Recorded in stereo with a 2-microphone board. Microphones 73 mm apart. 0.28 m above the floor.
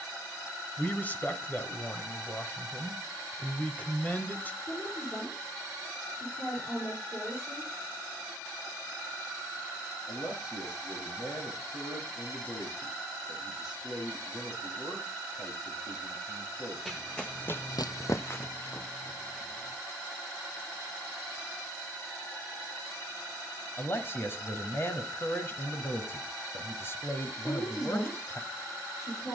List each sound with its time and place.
0.8 s a man speaking: 25° left (ahead or behind), 1.3 m
4.6 s a woman speaking: 50° left (ahead or behind), 5 m
10.1 s a man speaking: 70° left (ahead or behind), 9.5 m
16.9 s running footsteps: 5° left (ahead or behind), 1.5 m; by 19.7 s 20° left (ahead or behind), 3 m
23.8 s a man speaking: 35° left (ahead or behind), 1.3 m
27.4 s a woman speaking: 55° left (ahead or behind), 8 m